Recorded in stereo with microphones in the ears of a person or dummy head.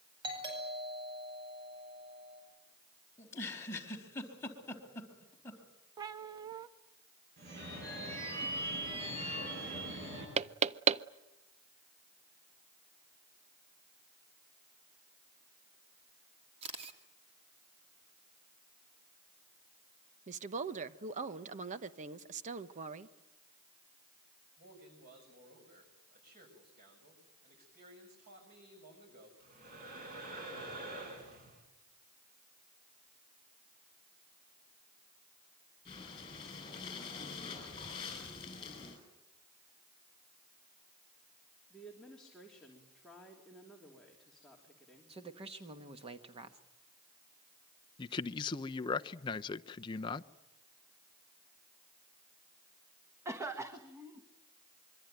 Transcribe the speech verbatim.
Mister Boulder, who owned, among other things, a stone quarry. Morgan was, moreover, a cheerful scoundrel, and experience taught me long ago. The administration tried in another way to stop picketing. So the Christian woman was laid to rest. You could easily recognize it, could you not?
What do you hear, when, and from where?
0.2 s a doorbell: 30° right (ahead or behind), 8.5 m
3.2 s a giggle: 10° left (ahead or behind), 3.5 m
6.0 s a cat meowing: 15° right (ahead or behind), 0.6 m
7.4 s a phone ringing: 50° right (ahead or behind), 9.5 m
10.4 s knocking: 40° right (ahead or behind), 0.5 m
16.6 s a camera shutter: 40° right (ahead or behind), 2.5 m
20.3 s a woman speaking: 45° right (ahead or behind), 1.2 m
24.6 s a man speaking: 45° right (ahead or behind), 7 m
29.4 s breathing: 45° right (ahead or behind), 7 m
35.9 s breathing: 20° left (ahead or behind), 9 m
41.7 s a woman speaking: centre (ahead or behind), 3.5 m
45.1 s a man speaking: 25° right (ahead or behind), 1.4 m
48.0 s a man speaking: 25° left (ahead or behind), 0.7 m
53.2 s a cough: 15° right (ahead or behind), 1.2 m